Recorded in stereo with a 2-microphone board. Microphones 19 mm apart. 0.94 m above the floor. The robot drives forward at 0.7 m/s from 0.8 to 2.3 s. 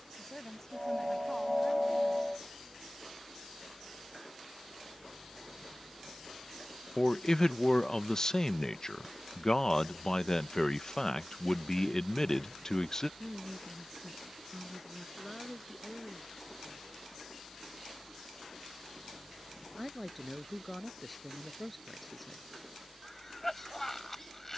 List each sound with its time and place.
0.2 s a woman speaking: 25° left (ahead or behind); by 2.3 s 20° left (ahead or behind)
7.0 s a man speaking: 30° left (ahead or behind)
13.2 s a woman speaking: 15° right (ahead or behind)
15.2 s a woman speaking: centre (ahead or behind)
19.8 s a woman speaking: centre (ahead or behind)
23.0 s a cough: 15° left (ahead or behind)